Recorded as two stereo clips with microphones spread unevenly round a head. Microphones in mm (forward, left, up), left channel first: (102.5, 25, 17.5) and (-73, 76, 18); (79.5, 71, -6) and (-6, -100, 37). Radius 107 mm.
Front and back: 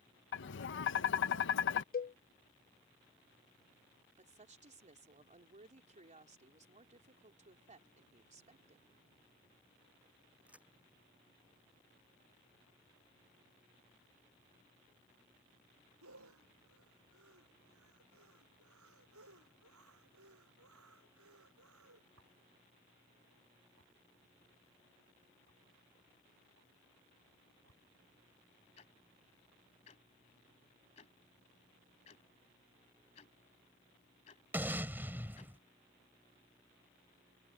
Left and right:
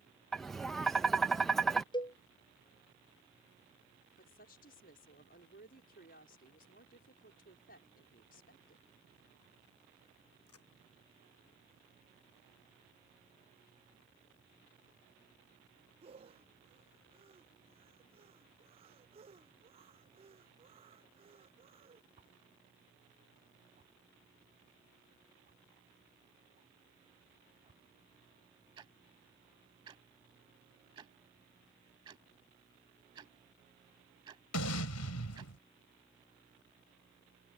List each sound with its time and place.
0.3 s tapping: 20° right
1.9 s a cowbell: 10° left
4.2 s a woman speaking: 115° left
10.5 s a crack: 80° left
16.0 s breathing: straight behind
22.2 s a whoosh: straight behind
28.8 s ticking: 70° right
34.5 s an explosion: 85° left